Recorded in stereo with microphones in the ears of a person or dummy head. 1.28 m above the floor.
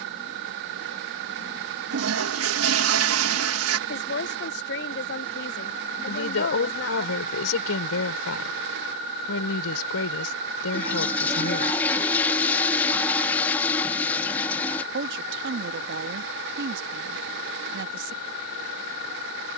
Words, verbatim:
His voice, when strained, is unpleasing. Indeed, the old proverb is again verified. Where need is greatest, there help is near. Hold your tongue, little Briar. Queen's coming. And at the same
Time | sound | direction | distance
1.9 | a toilet flushing | 80° right | ?
3.9 | a woman speaking | 55° left (ahead or behind) | ?
6.1 | a woman speaking | 80° left | ?
10.7 | a toilet flushing | 10° left (ahead or behind) | ?
14.9 | a woman speaking | 75° right (ahead or behind) | ?